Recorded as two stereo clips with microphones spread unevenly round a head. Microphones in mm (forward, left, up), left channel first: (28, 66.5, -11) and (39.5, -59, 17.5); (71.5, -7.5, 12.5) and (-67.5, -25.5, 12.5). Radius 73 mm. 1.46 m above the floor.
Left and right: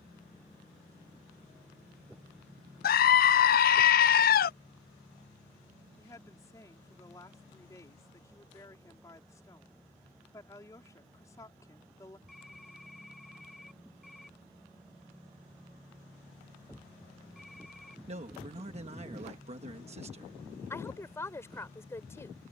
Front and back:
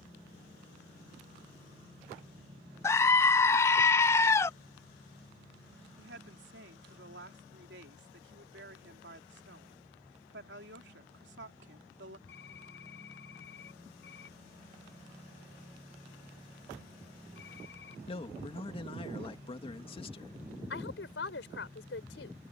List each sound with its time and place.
2.8 s a scream: 80° left
6.0 s a woman speaking: 170° left
12.3 s typing on a keyboard: 5° left
18.1 s a man speaking: 45° right
20.7 s a woman speaking: 20° left